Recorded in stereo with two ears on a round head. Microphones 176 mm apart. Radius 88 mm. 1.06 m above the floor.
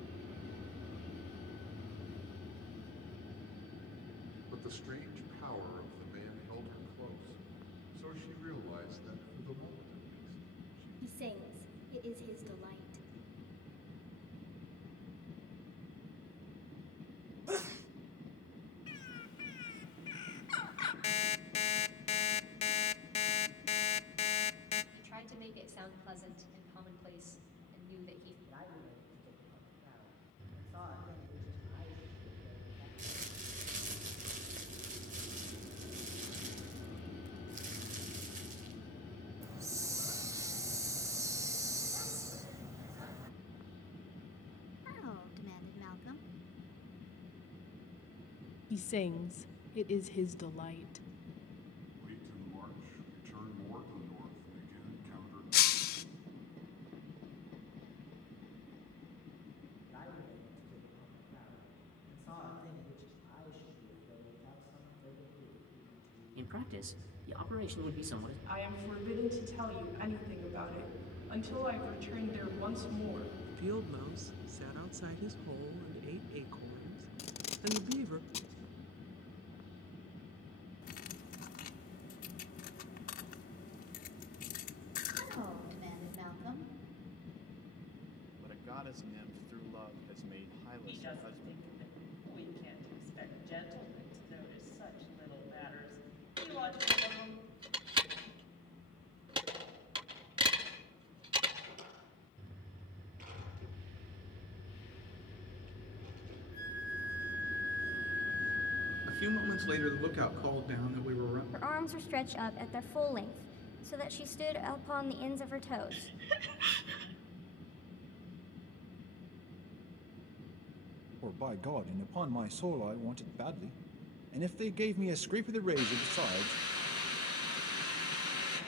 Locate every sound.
4.5 s a man speaking: 80° right, 3.5 m; by 10.9 s 85° right, 9 m
11.0 s a woman speaking: 50° right (ahead or behind), 2.5 m
17.5 s a sneeze: 15° right (ahead or behind), 0.7 m
18.9 s a bird: 25° left (ahead or behind), 1.6 m
21.0 s an alarm clock: 30° left (ahead or behind), 0.8 m
24.9 s a woman speaking: 15° right (ahead or behind), 5 m
28.5 s a man speaking: 20° right (ahead or behind), 6.5 m
33.0 s crumpling: 45° right (ahead or behind), 3 m
39.4 s a hiss: 15° right (ahead or behind), 1.1 m
44.9 s a woman speaking: 70° left (ahead or behind), 1.1 m
48.7 s a woman speaking: 35° left (ahead or behind), 0.7 m
52.0 s a man speaking: 15° right (ahead or behind), 7.5 m
55.5 s breaking glass: 50° left (ahead or behind), 1.0 m
59.9 s a man speaking: 15° left (ahead or behind), 8.5 m
66.3 s a man speaking: 70° right (ahead or behind), 2 m
68.5 s a woman speaking: 40° right (ahead or behind), 7.5 m
73.4 s a woman speaking: 75° right (ahead or behind), 0.7 m
77.2 s tape being pulled: 35° left (ahead or behind), 1.0 m
80.8 s cutlery clinking: 45° left (ahead or behind), 1.2 m
85.2 s a woman speaking: 35° right (ahead or behind), 5.5 m
88.4 s a man speaking: 20° right (ahead or behind), 1.3 m
90.9 s a woman speaking: 20° left (ahead or behind), 9 m
96.4 s a dropped coin: 25° right (ahead or behind), 3.5 m
101.7 s a drawer: 45° right (ahead or behind), 6.5 m
106.5 s a flute: 45° right (ahead or behind), 7.5 m
109.1 s a man speaking: 65° right (ahead or behind), 2.5 m
111.5 s a woman speaking: 10° left (ahead or behind), 1.0 m
115.9 s laughter: 60° right (ahead or behind), 0.6 m
121.2 s a man speaking: 35° right (ahead or behind), 0.7 m
125.8 s a hiss: 25° right (ahead or behind), 6.5 m